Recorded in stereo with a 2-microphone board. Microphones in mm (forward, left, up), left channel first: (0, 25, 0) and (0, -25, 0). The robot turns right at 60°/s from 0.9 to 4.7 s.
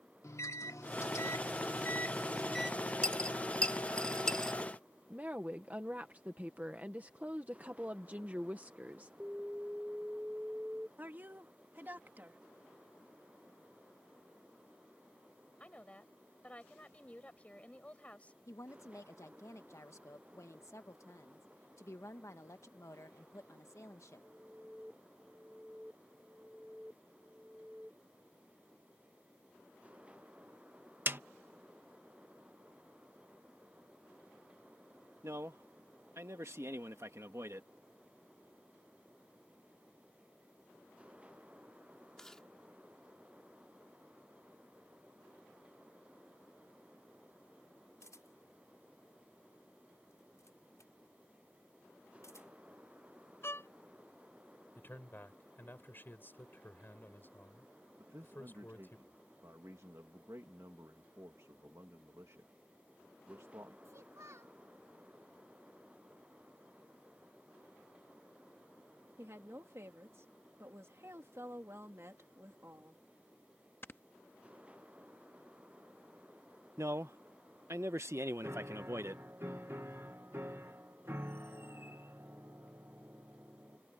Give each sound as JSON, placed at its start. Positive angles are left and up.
{"t": 0.2, "sound": "a microwave", "azimuth_deg": 80}
{"t": 3.0, "sound": "a dropped coin", "side_deg": 20}
{"t": 5.1, "sound": "a woman speaking", "side_deg": -35}
{"t": 9.2, "sound": "an alarm", "side_deg": -25}
{"t": 11.0, "sound": "a woman speaking", "side_deg": -40}
{"t": 15.6, "sound": "a woman speaking", "side_deg": 25}
{"t": 18.5, "sound": "a woman speaking", "side_deg": 85}
{"t": 24.2, "sound": "an alarm", "side_deg": -15}
{"t": 31.1, "sound": "a snare drum", "side_deg": -45}
{"t": 35.2, "sound": "a man speaking", "side_deg": -70}
{"t": 42.2, "sound": "chewing", "side_deg": 10}
{"t": 48.0, "sound": "a camera shutter", "side_deg": 80}
{"t": 53.4, "sound": "a violin", "side_deg": 55}
{"t": 54.8, "sound": "a man speaking", "side_deg": 40}
{"t": 58.0, "sound": "a man speaking", "side_deg": -85}
{"t": 63.9, "sound": "a child speaking", "side_deg": -75}
{"t": 69.2, "sound": "a woman speaking", "side_deg": -60}
{"t": 73.8, "sound": "snoring", "side_deg": 50}
{"t": 76.8, "sound": "a man speaking", "side_deg": -65}
{"t": 78.4, "sound": "a piano", "side_deg": -55}